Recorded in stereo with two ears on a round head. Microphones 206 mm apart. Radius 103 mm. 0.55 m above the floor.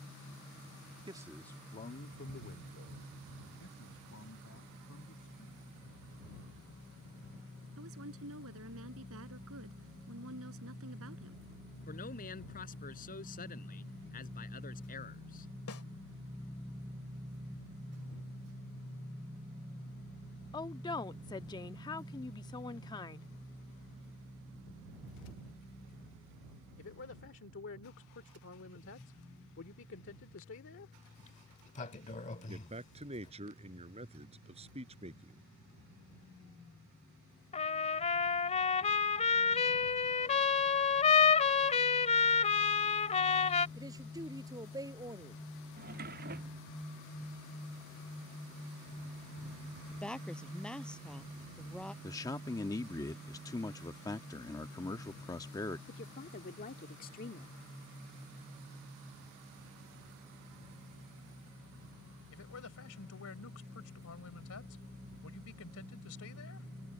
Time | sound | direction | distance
1.1 | a man speaking | 20° right (ahead or behind) | ?
7.8 | a woman speaking | 65° right (ahead or behind) | ?
11.9 | a man speaking | 40° left (ahead or behind) | ?
15.7 | a snare drum | 70° left (ahead or behind) | ?
20.5 | a woman speaking | 20° left (ahead or behind) | ?
26.8 | a man speaking | 55° left (ahead or behind) | ?
31.1 | a sliding door | 30° left (ahead or behind) | ?
32.5 | a man speaking | 25° right (ahead or behind) | ?
37.5 | a trumpet | 30° left (ahead or behind) | ?
43.8 | a man speaking | 15° right (ahead or behind) | ?
45.8 | a drawer | 40° right (ahead or behind) | ?
49.9 | a woman speaking | 5° left (ahead or behind) | ?
52.0 | a man speaking | 15° left (ahead or behind) | ?
55.9 | a woman speaking | 40° left (ahead or behind) | ?
62.3 | a man speaking | 70° left (ahead or behind) | ?